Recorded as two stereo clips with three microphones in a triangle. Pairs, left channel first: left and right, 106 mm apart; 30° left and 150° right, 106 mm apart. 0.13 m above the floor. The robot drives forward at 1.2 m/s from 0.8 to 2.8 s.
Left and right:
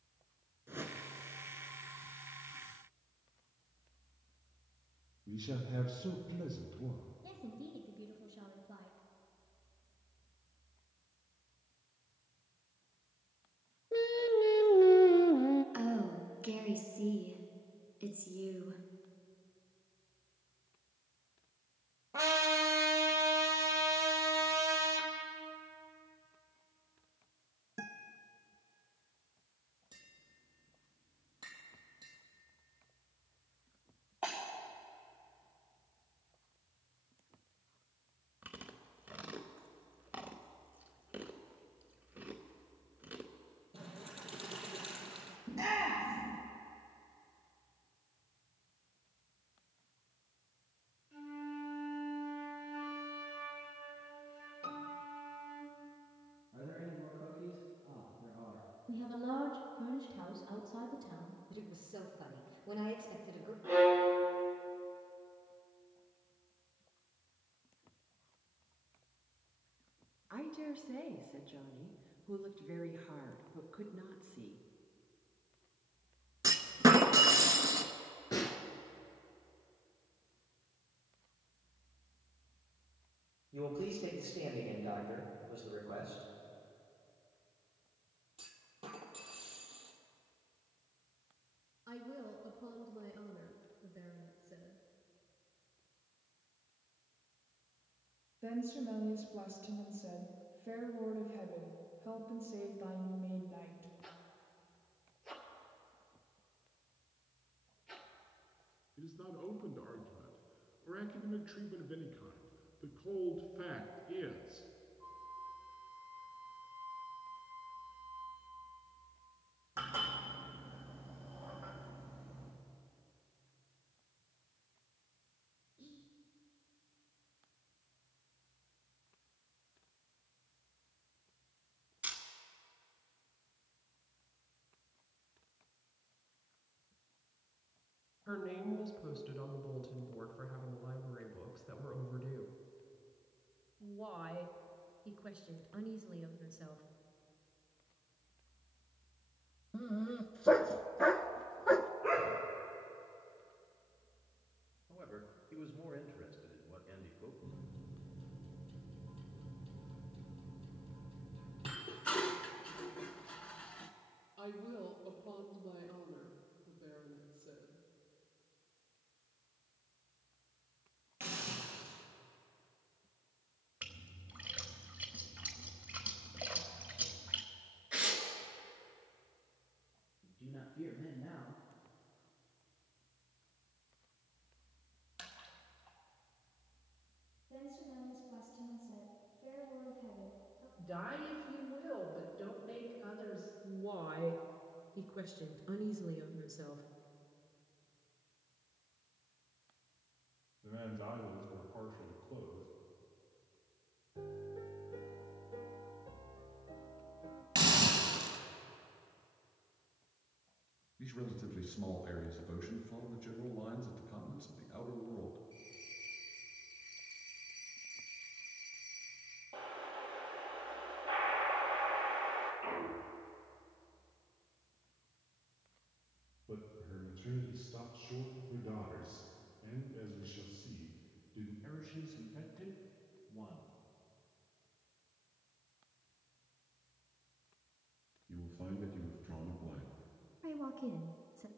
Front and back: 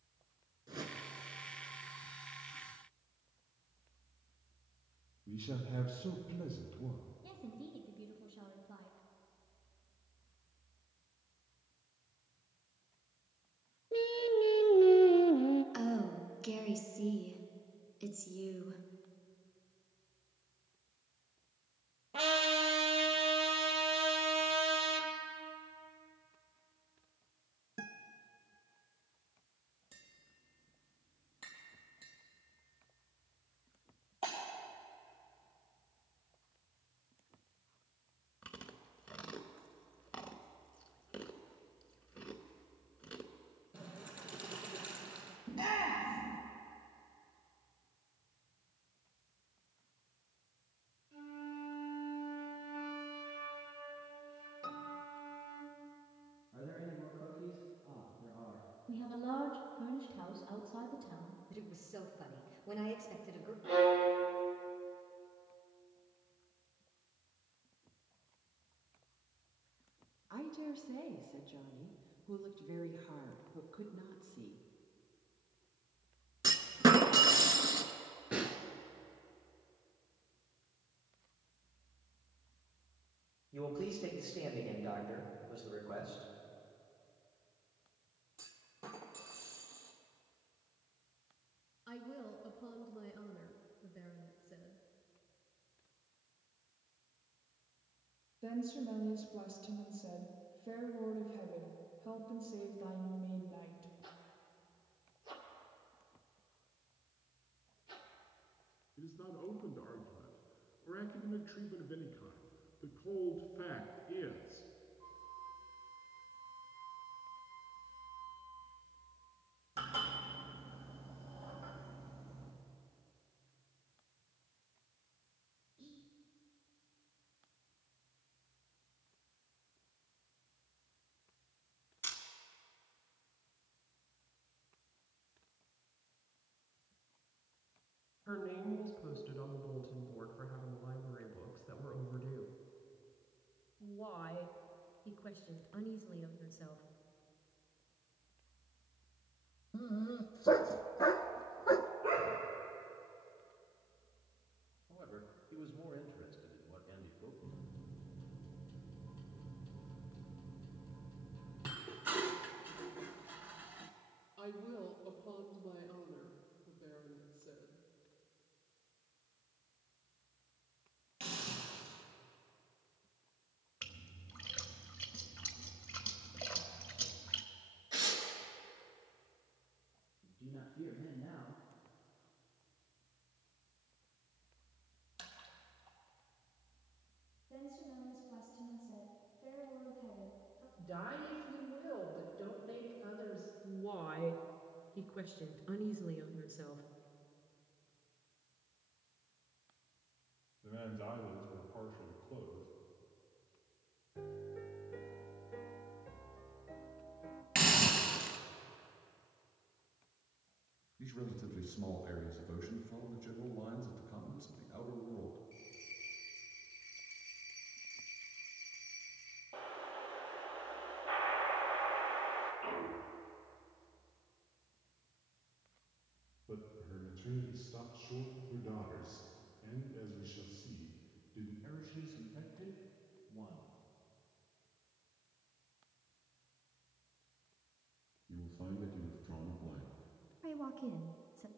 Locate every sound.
0.7 s a whoosh: 145° right, 1.0 m; by 1.0 s 155° right, 1.1 m
5.3 s a man speaking: 130° right, 2.5 m
7.2 s a woman speaking: 130° right, 1.8 m
13.9 s singing: 45° left, 0.5 m
15.7 s a woman speaking: 55° right, 1.1 m
22.1 s a trumpet: 145° right, 1.7 m
27.8 s a guitar: 130° right, 1.0 m
29.9 s tapping: 130° right, 3 m
34.2 s breaking glass: 170° right, 5 m
38.4 s chewing: 35° right, 1.0 m
43.7 s a bird: 80° right, 2.5 m
45.5 s a shout: 140° right, 1.9 m
51.1 s a flute: 170° right, 4.5 m
54.6 s a piano: 100° right, 0.8 m
56.5 s a man speaking: 100° right, 5 m
58.9 s a woman speaking: 130° right, 3 m
61.5 s a woman speaking: 105° right, 2.5 m
63.6 s a violin: 160° right, 4.5 m
70.3 s a woman speaking: 165° right, 1.6 m
76.4 s a clunk: 125° right, 0.8 m
78.3 s a snare drum: 135° left, 1.6 m
83.5 s a man speaking: 115° right, 4.5 m
88.4 s a clunk: 95° right, 1.5 m
91.9 s a woman speaking: 65° right, 1.5 m
98.4 s a woman speaking: 155° right, 3 m
104.0 s a zipper: 175° left, 2 m
109.0 s a man speaking: 20° right, 1.7 m
115.0 s a flute: 140° right, 1.0 m
119.8 s dishes clattering: 155° right, 4.5 m
125.8 s whispering: 165° right, 3 m
132.0 s a camera shutter: 25° right, 1.3 m
138.3 s a woman speaking: 5° left, 1.5 m
143.8 s a woman speaking: 20° right, 1.1 m
149.7 s a dog barking: 10° left, 0.6 m
152.0 s a dog barking: straight behind, 4 m
154.9 s a man speaking: 165° right, 2.5 m
157.4 s a microwave: 90° right, 3 m
161.9 s dishes clattering: 155° left, 0.9 m
164.4 s a woman speaking: 120° right, 2.5 m
171.2 s a hiss: 155° right, 2 m
173.8 s a splash: 30° right, 1.2 m
177.9 s tearing paper: 165° right, 2 m
180.2 s a man speaking: 160° left, 3.5 m
185.2 s a splash: 175° right, 2.5 m
187.5 s a woman speaking: 95° right, 4.5 m
190.8 s a woman speaking: 175° right, 5 m
193.6 s a woman speaking: 85° right, 1.5 m
200.6 s a man speaking: 125° right, 3 m
204.2 s a piano: 80° right, 1.3 m
207.6 s a hiss: 60° right, 1.3 m
211.0 s a man speaking: 160° left, 2.5 m
215.5 s a bell: 100° right, 2.5 m
219.5 s an explosion: 120° right, 2 m
222.6 s a clunk: 155° right, 1.0 m
226.5 s a man speaking: 110° right, 2.5 m
231.6 s a man speaking: 175° left, 5 m
238.3 s a man speaking: 160° right, 2 m
240.4 s a woman speaking: 110° right, 1.3 m